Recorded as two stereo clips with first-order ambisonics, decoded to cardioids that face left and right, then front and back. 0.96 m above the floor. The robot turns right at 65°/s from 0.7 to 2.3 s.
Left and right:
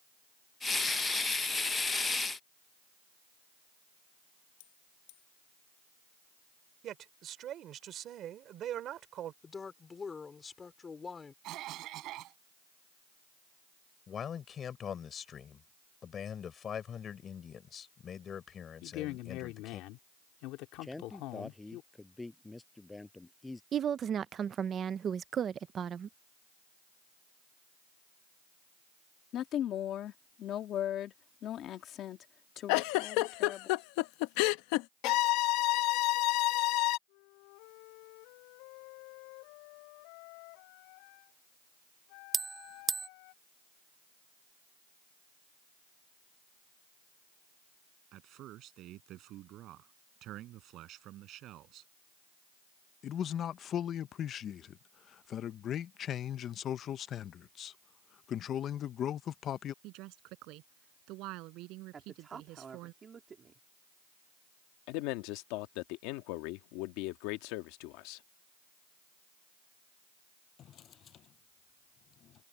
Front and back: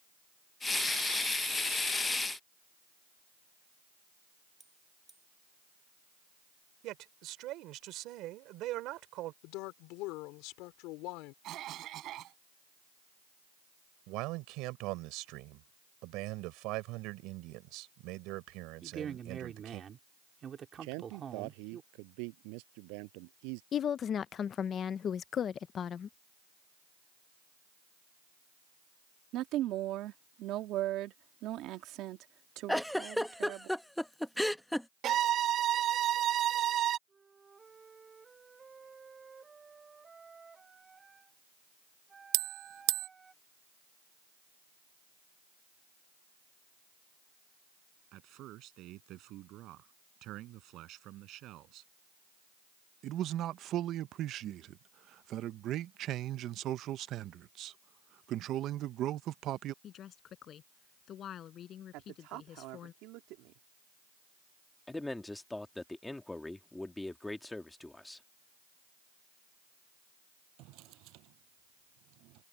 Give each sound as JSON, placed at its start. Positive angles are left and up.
{"t": 4.6, "sound": "a bell", "azimuth_deg": 100}
{"t": 6.8, "sound": "a man speaking", "azimuth_deg": -140}
{"t": 9.4, "sound": "a woman speaking", "azimuth_deg": 15}
{"t": 11.4, "sound": "a cough", "azimuth_deg": -130}
{"t": 14.1, "sound": "a man speaking", "azimuth_deg": 155}
{"t": 18.8, "sound": "a man speaking", "azimuth_deg": 115}
{"t": 20.8, "sound": "a man speaking", "azimuth_deg": 170}
{"t": 23.7, "sound": "a woman speaking", "azimuth_deg": -45}
{"t": 29.3, "sound": "a woman speaking", "azimuth_deg": 140}
{"t": 32.7, "sound": "a giggle", "azimuth_deg": 90}
{"t": 35.0, "sound": "a violin", "azimuth_deg": 125}
{"t": 37.1, "sound": "a flute", "azimuth_deg": 105}
{"t": 42.3, "sound": "a bell", "azimuth_deg": -165}
{"t": 48.1, "sound": "a man speaking", "azimuth_deg": -135}
{"t": 53.0, "sound": "a man speaking", "azimuth_deg": 140}
{"t": 59.8, "sound": "a woman speaking", "azimuth_deg": -55}
{"t": 61.9, "sound": "a man speaking", "azimuth_deg": -160}
{"t": 64.9, "sound": "a man speaking", "azimuth_deg": 85}
{"t": 70.6, "sound": "a drawer", "azimuth_deg": 145}